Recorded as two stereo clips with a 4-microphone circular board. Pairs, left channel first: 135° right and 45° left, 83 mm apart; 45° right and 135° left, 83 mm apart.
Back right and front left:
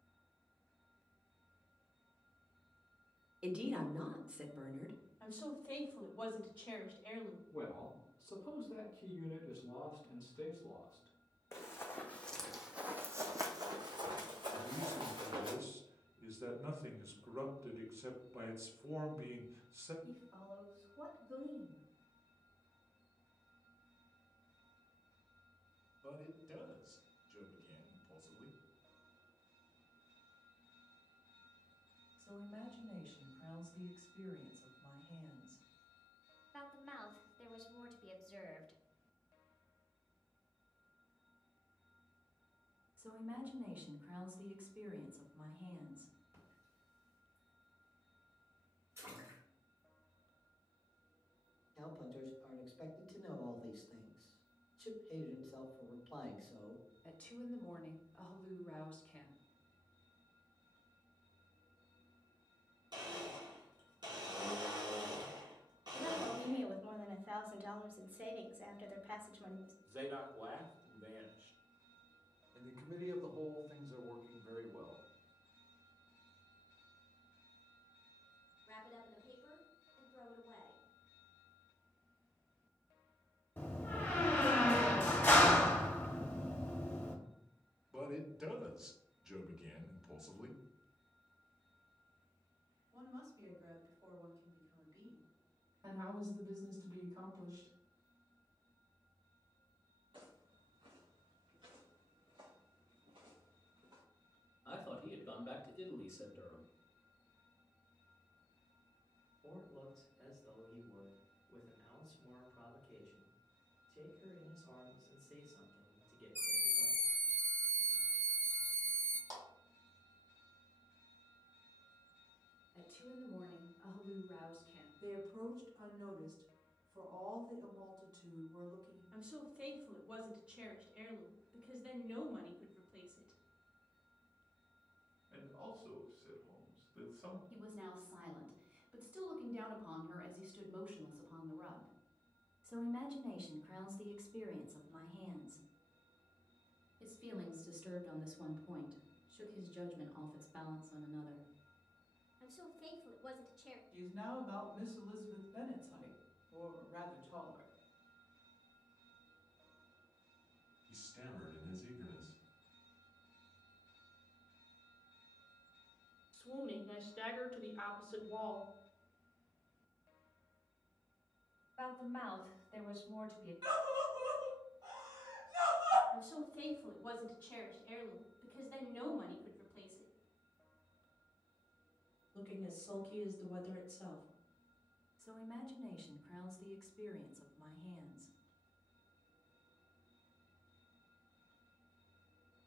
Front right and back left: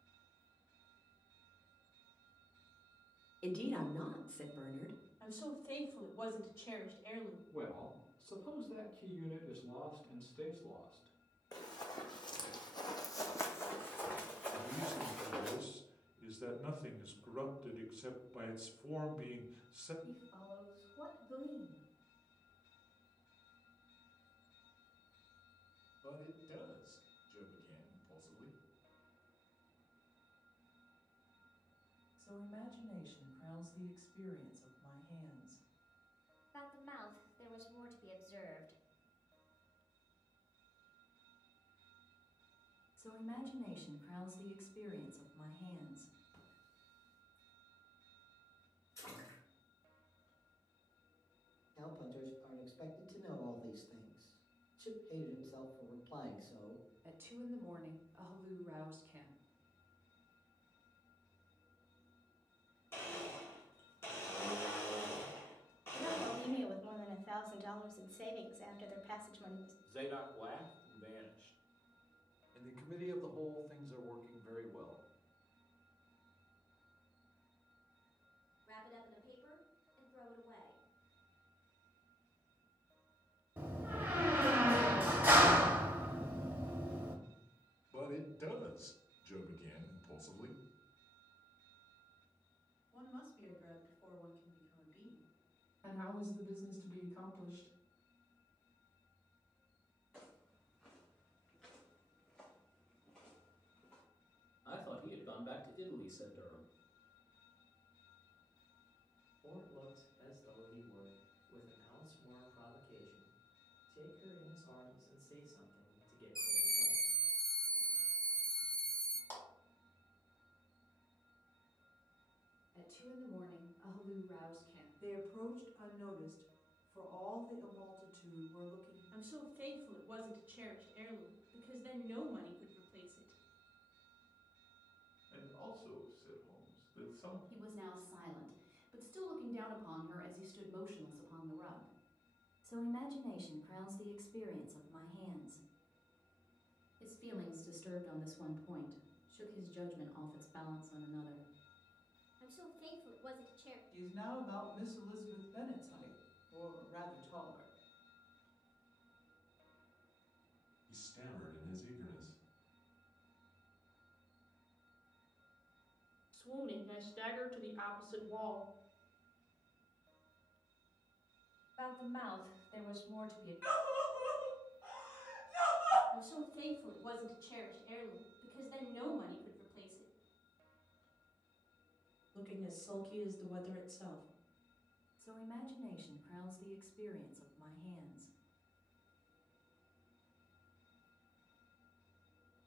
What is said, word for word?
Indeed I'm not, said Bernard. I'm so thankful it wasn't a cherished heirloom. Well, suppose that key unit is lost and stays lost. The reason for this is that nothing is corrupted except by its form being set. He follows what gleam? But it does, Joe began impulsively. So imagination crowns the experience of my hands. About the mouth, there was more to be observed. So imagination crowns the experience of my hands. Cowpunchers aren't expected to know all these things. Chip hated himself for replying so. At two in the morning, a halloo roused camp. With more than a thousand dollars in savings after their passage money was... Zadok laughed and vanished. In the committee of the whole, things are working very well. Wrap it up in a paper and throw it away. But it does, Joe began impulsively. One must be a grub before one can become a bee. And how is the business to be accomplished? I thought he had gone back to Italy, said Durham. Fort looked as though he would, with an ounce more provocation, take her in his arms and say something to get quick results. At two in the morning, a halloo roused camp. They approached unnoticed, for all the multitude were looking. I'm so thankful it wasn't a cherished heirloom, because then no money could replace it. And also, said Holmes, that some... He was now silent, but still looking down upon her as he stood motionless upon the rug. So imagination crowns the experience of my hands. His feelings, disturbed on this one point, shook his judgment off its balance on another. I'm so thankful it wasn't a chair. He is now about Miss Elizabeth Bennet's height, or rather taller. He stammered in his eagerness. Swooning, I staggered to the opposite wall. About the mouth, there was more to be. I'm so thankful it wasn't a cherished heirloom, because then no money could replace it. Looking as sulky as the weather itself. So imagination crowns the experience of my hands.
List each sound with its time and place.
3.4 s a woman speaking: 5° right, 0.8 m
5.2 s a woman speaking: 75° right, 1.5 m
7.5 s a man speaking: 100° right, 1.3 m
11.5 s running footsteps: 80° right, 1.1 m; by 15.5 s 40° left, 2.0 m
14.5 s a man speaking: 65° left, 1.0 m
20.0 s a woman speaking: 15° right, 2.5 m
26.0 s a man speaking: 40° right, 1.3 m
32.2 s a woman speaking: 60° right, 1.8 m
36.5 s a woman speaking: 60° right, 0.8 m
43.0 s a woman speaking: 10° right, 1.2 m
46.3 s a splash: 5° right, 2 m
51.8 s a man speaking: 45° right, 2 m
57.0 s a woman speaking: 170° left, 0.9 m
62.9 s a blender: 15° left, 1.6 m
66.0 s a woman speaking: 15° left, 1.0 m
69.8 s a man speaking: 15° left, 1.1 m
72.5 s a man speaking: 35° left, 1.1 m
78.7 s a woman speaking: 95° right, 1.6 m
83.6 s a door slam: straight behind, 0.9 m
87.9 s a man speaking: 35° right, 1.0 m
92.9 s a woman speaking: 10° left, 2 m
95.8 s a woman speaking: 10° left, 2.5 m
100.1 s footsteps: 35° left, 1.8 m; by 104.0 s 30° left, 4.5 m
104.7 s a man speaking: 85° right, 2.0 m
109.4 s a man speaking: 45° right, 1.6 m
116.3 s a scream: 20° right, 2 m
119.3 s a clap: 15° left, 1.7 m
122.7 s a woman speaking: 85° right, 1.7 m
125.0 s a woman speaking: 15° left, 2.5 m
129.1 s a woman speaking: 105° left, 1.3 m
135.3 s a man speaking: 20° right, 2 m
137.5 s a woman speaking: 100° left, 0.9 m
142.6 s a woman speaking: 30° right, 1.7 m
147.0 s a woman speaking: 15° right, 1.3 m
152.4 s a woman speaking: 150° left, 0.7 m
153.9 s a woman speaking: 15° right, 1.5 m
160.9 s a man speaking: 30° right, 2.5 m
166.3 s a woman speaking: 85° right, 1.0 m
171.8 s a woman speaking: 70° right, 2 m
173.6 s a scream: 20° left, 2.5 m
176.1 s a woman speaking: 70° right, 2 m
182.3 s a woman speaking: 105° right, 1.4 m
185.2 s a woman speaking: 55° right, 1.0 m